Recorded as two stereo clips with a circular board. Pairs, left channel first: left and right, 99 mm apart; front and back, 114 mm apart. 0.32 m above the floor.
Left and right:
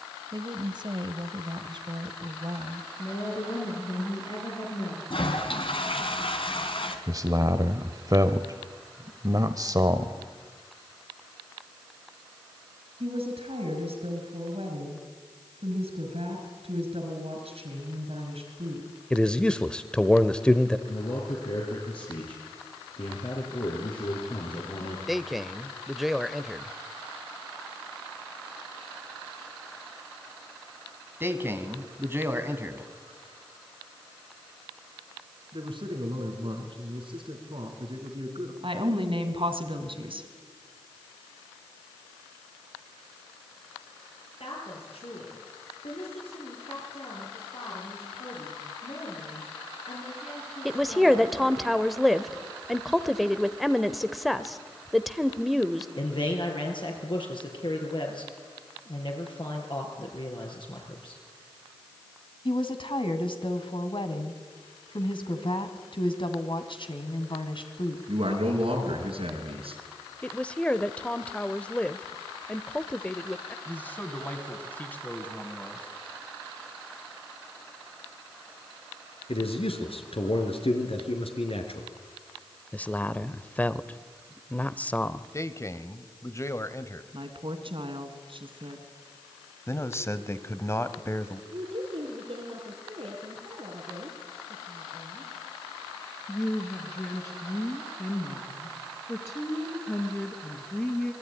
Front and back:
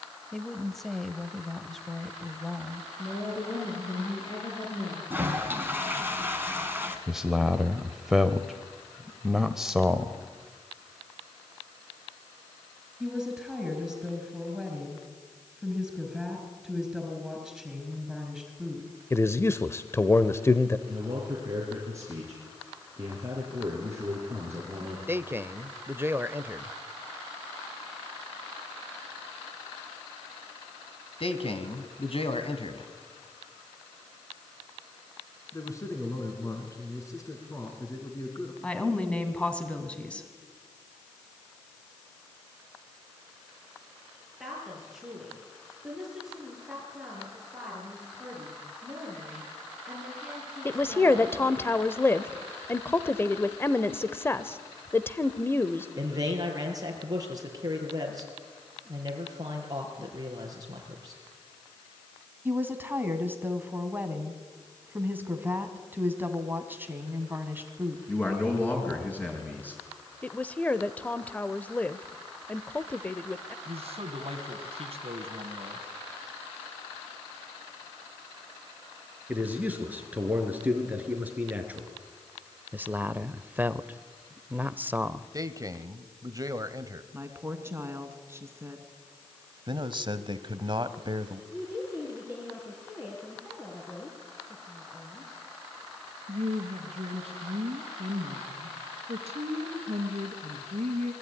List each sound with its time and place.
0.3 s a woman speaking: 85° right, 1.6 m
3.0 s a woman speaking: 50° left, 6 m
5.1 s a toilet flushing: 110° left, 3 m
7.1 s a man speaking: 95° right, 1.0 m
13.0 s a woman speaking: 90° right, 5 m
19.1 s a man speaking: 25° left, 0.9 m
20.9 s a man speaking: 115° left, 6 m
25.1 s a man speaking: straight behind, 0.9 m
31.2 s a man speaking: 25° right, 2.5 m
35.5 s a man speaking: 60° right, 4 m
38.6 s a woman speaking: 80° right, 3 m
44.4 s a woman speaking: 95° left, 8 m
50.6 s a woman speaking: straight ahead, 1.0 m
56.0 s a man speaking: 125° left, 6 m
62.5 s a woman speaking: 110° left, 2.5 m
68.1 s a man speaking: 75° right, 5 m
70.2 s a woman speaking: 45° left, 0.9 m
73.7 s a man speaking: 160° left, 2.5 m
79.3 s a man speaking: 105° left, 4 m
82.7 s a man speaking: 135° left, 0.9 m
85.3 s a man speaking: 135° left, 1.4 m
87.1 s a woman speaking: 115° right, 2.5 m
89.7 s a man speaking: 145° left, 1.4 m
91.5 s a woman speaking: 65° right, 5 m
96.3 s a woman speaking: 150° left, 3.5 m